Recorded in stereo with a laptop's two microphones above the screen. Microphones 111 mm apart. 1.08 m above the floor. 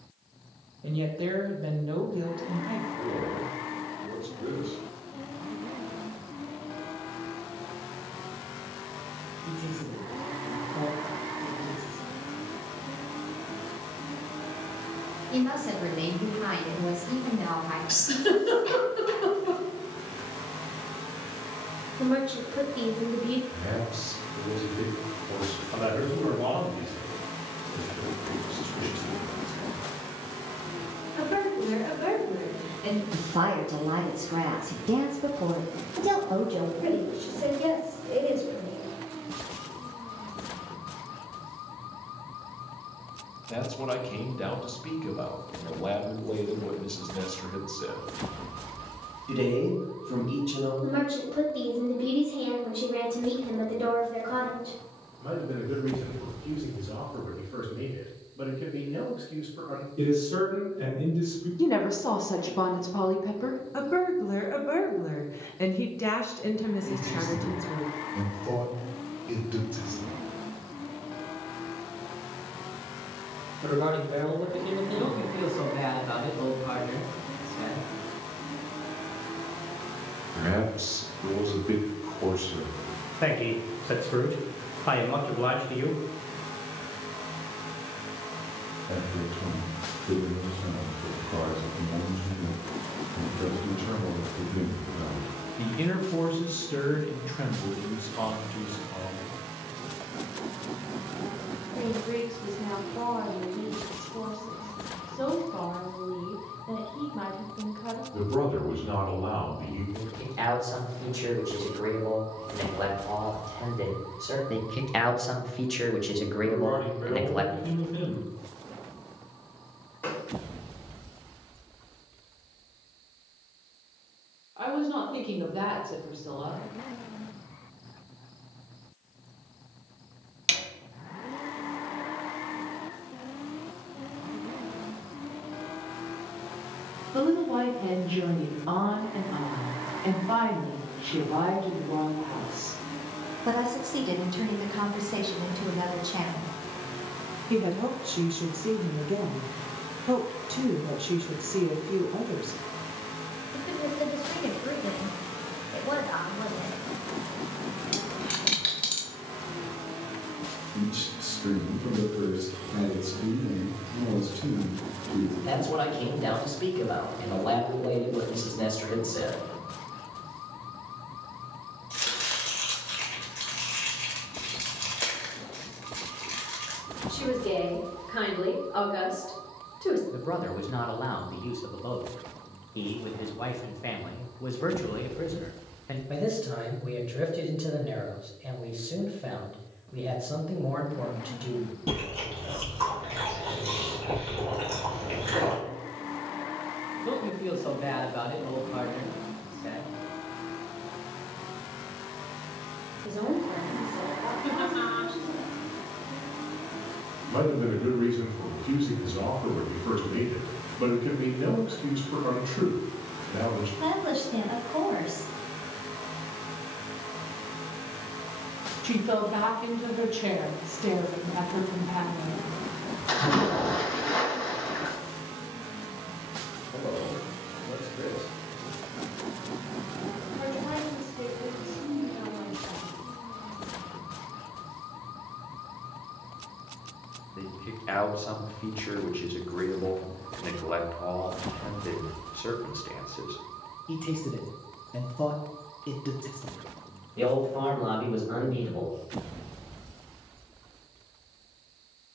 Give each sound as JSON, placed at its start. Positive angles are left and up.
{"t": 0.8, "sound": "a woman speaking", "side_deg": -50, "distance_m": 0.7}
{"t": 3.0, "sound": "a man speaking", "side_deg": -70, "distance_m": 1.0}
{"t": 9.4, "sound": "a man speaking", "side_deg": -65, "distance_m": 1.3}
{"t": 15.3, "sound": "a woman speaking", "side_deg": -10, "distance_m": 1.1}
{"t": 17.9, "sound": "a giggle", "side_deg": 60, "distance_m": 1.7}
{"t": 22.0, "sound": "a woman speaking", "side_deg": -10, "distance_m": 0.6}
{"t": 23.5, "sound": "a man speaking", "side_deg": -75, "distance_m": 1.9}
{"t": 25.7, "sound": "a man speaking", "side_deg": -45, "distance_m": 1.3}
{"t": 31.1, "sound": "a woman speaking", "side_deg": 70, "distance_m": 1.5}
{"t": 33.1, "sound": "a woman speaking", "side_deg": -60, "distance_m": 0.6}
{"t": 36.8, "sound": "a woman speaking", "side_deg": -80, "distance_m": 1.3}
{"t": 43.5, "sound": "a man speaking", "side_deg": 5, "distance_m": 1.0}
{"t": 49.3, "sound": "a man speaking", "side_deg": -70, "distance_m": 1.3}
{"t": 50.8, "sound": "a woman speaking", "side_deg": -45, "distance_m": 1.8}
{"t": 55.2, "sound": "a man speaking", "side_deg": -45, "distance_m": 1.1}
{"t": 60.0, "sound": "a man speaking", "side_deg": -75, "distance_m": 2.0}
{"t": 61.6, "sound": "a woman speaking", "side_deg": 35, "distance_m": 0.5}
{"t": 63.7, "sound": "a woman speaking", "side_deg": 25, "distance_m": 0.6}
{"t": 66.9, "sound": "a man speaking", "side_deg": -15, "distance_m": 0.9}
{"t": 73.6, "sound": "a man speaking", "side_deg": -55, "distance_m": 1.0}
{"t": 75.0, "sound": "a man speaking", "side_deg": 20, "distance_m": 1.5}
{"t": 80.3, "sound": "a man speaking", "side_deg": -25, "distance_m": 0.8}
{"t": 83.2, "sound": "a man speaking", "side_deg": 20, "distance_m": 0.5}
{"t": 88.9, "sound": "a man speaking", "side_deg": -55, "distance_m": 1.1}
{"t": 95.6, "sound": "a man speaking", "side_deg": 15, "distance_m": 0.6}
{"t": 101.8, "sound": "a woman speaking", "side_deg": 5, "distance_m": 0.7}
{"t": 108.1, "sound": "a man speaking", "side_deg": -45, "distance_m": 1.3}
{"t": 109.9, "sound": "a man speaking", "side_deg": -30, "distance_m": 1.3}
{"t": 114.5, "sound": "a man speaking", "side_deg": 0, "distance_m": 0.6}
{"t": 116.4, "sound": "a man speaking", "side_deg": 30, "distance_m": 1.7}
{"t": 120.0, "sound": "a gunshot", "side_deg": 15, "distance_m": 0.6}
{"t": 124.6, "sound": "a woman speaking", "side_deg": -55, "distance_m": 0.8}
{"t": 130.5, "sound": "a snare drum", "side_deg": -75, "distance_m": 0.5}
{"t": 137.1, "sound": "a woman speaking", "side_deg": -60, "distance_m": 1.9}
{"t": 143.4, "sound": "a woman speaking", "side_deg": -40, "distance_m": 0.7}
{"t": 147.5, "sound": "a woman speaking", "side_deg": -60, "distance_m": 0.5}
{"t": 153.5, "sound": "a woman speaking", "side_deg": 40, "distance_m": 0.9}
{"t": 157.9, "sound": "a dropped coin", "side_deg": 10, "distance_m": 0.7}
{"t": 160.7, "sound": "a man speaking", "side_deg": -80, "distance_m": 1.8}
{"t": 165.4, "sound": "a man speaking", "side_deg": 50, "distance_m": 1.5}
{"t": 171.9, "sound": "chopping", "side_deg": 20, "distance_m": 1.2}
{"t": 177.1, "sound": "a woman speaking", "side_deg": 35, "distance_m": 1.4}
{"t": 180.1, "sound": "a man speaking", "side_deg": 25, "distance_m": 0.7}
{"t": 186.1, "sound": "a man speaking", "side_deg": -10, "distance_m": 1.0}
{"t": 191.9, "sound": "chewing", "side_deg": -65, "distance_m": 1.2}
{"t": 197.0, "sound": "a man speaking", "side_deg": 20, "distance_m": 1.2}
{"t": 203.0, "sound": "a woman speaking", "side_deg": -40, "distance_m": 1.0}
{"t": 204.4, "sound": "laughter", "side_deg": 75, "distance_m": 1.3}
{"t": 207.3, "sound": "a man speaking", "side_deg": -50, "distance_m": 1.3}
{"t": 213.8, "sound": "a woman speaking", "side_deg": -60, "distance_m": 1.2}
{"t": 218.8, "sound": "a woman speaking", "side_deg": -85, "distance_m": 1.0}
{"t": 223.1, "sound": "a splash", "side_deg": 20, "distance_m": 1.4}
{"t": 226.7, "sound": "a man speaking", "side_deg": 40, "distance_m": 1.2}
{"t": 230.4, "sound": "a woman speaking", "side_deg": -70, "distance_m": 1.8}
{"t": 237.4, "sound": "a man speaking", "side_deg": 15, "distance_m": 0.8}
{"t": 243.9, "sound": "a man speaking", "side_deg": 10, "distance_m": 0.7}
{"t": 247.2, "sound": "a man speaking", "side_deg": -25, "distance_m": 1.4}